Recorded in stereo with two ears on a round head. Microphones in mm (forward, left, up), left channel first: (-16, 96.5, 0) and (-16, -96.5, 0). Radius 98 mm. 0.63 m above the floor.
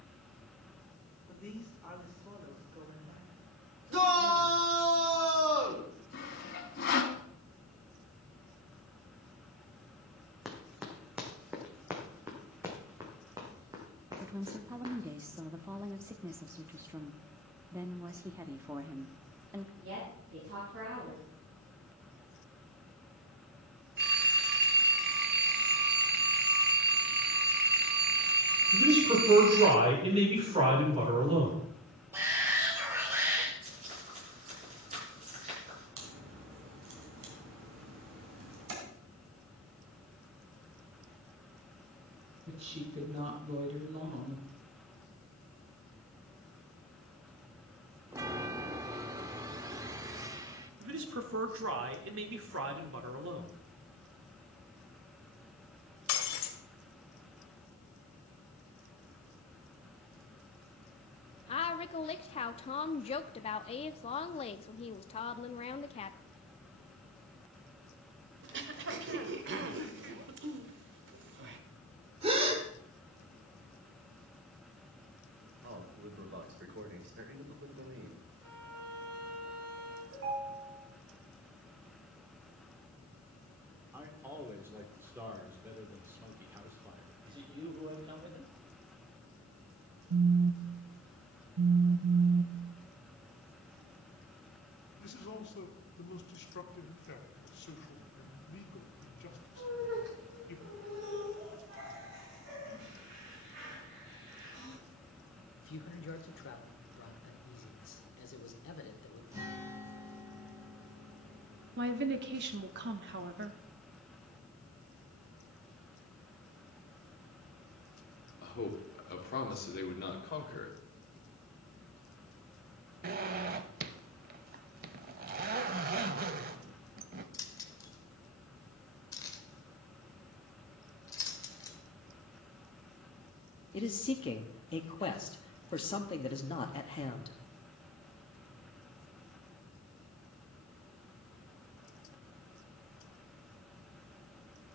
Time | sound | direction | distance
1.3 | a man speaking | 10° left (ahead or behind) | 3 m
3.9 | a shout | 60° right (ahead or behind) | 3 m
6.1 | sawing | 50° left (ahead or behind) | 1.4 m
10.4 | running footsteps | centre (ahead or behind) | 2.5 m
14.2 | a woman speaking | 10° right (ahead or behind) | 0.9 m
19.8 | a woman speaking | 70° right (ahead or behind) | 5 m
24.0 | a phone ringing | 50° right (ahead or behind) | 1.2 m
28.7 | a man speaking | 30° right (ahead or behind) | 8.5 m
32.1 | a shout | 10° right (ahead or behind) | 2 m
33.6 | frying | 35° right (ahead or behind) | 9 m
36.0 | a crack | 70° right (ahead or behind) | 3.5 m
42.5 | a woman speaking | 30° right (ahead or behind) | 3 m
48.1 | a chime | 15° right (ahead or behind) | 0.7 m
50.8 | a man speaking | 65° right (ahead or behind) | 1.4 m
56.1 | breaking glass | 75° left (ahead or behind) | 1.7 m
61.5 | a woman speaking | 30° left (ahead or behind) | 0.6 m
68.4 | throat clearing | 60° right (ahead or behind) | 1.1 m
72.2 | a gasp | 30° right (ahead or behind) | 1.5 m
75.6 | a man speaking | 50° right (ahead or behind) | 2 m
78.4 | a violin | 50° right (ahead or behind) | 7 m
80.1 | a ringtone | 75° right (ahead or behind) | 4.5 m
83.9 | a man speaking | 10° right (ahead or behind) | 2 m
87.3 | a man speaking | 25° right (ahead or behind) | 3 m
90.1 | a phone buzzing | 65° right (ahead or behind) | 0.5 m
95.0 | a man speaking | 55° left (ahead or behind) | 1.9 m
99.6 | laughter | 65° right (ahead or behind) | 7 m
105.6 | a man speaking | 65° left (ahead or behind) | 1.7 m
109.3 | a guitar | 15° right (ahead or behind) | 4 m
111.8 | a woman speaking | 50° right (ahead or behind) | 1.0 m
118.4 | a man speaking | 50° left (ahead or behind) | 1.9 m
123.0 | a zipper | 45° right (ahead or behind) | 0.7 m
127.3 | keys jangling | 15° left (ahead or behind) | 1.4 m
133.7 | a man speaking | 25° left (ahead or behind) | 1.1 m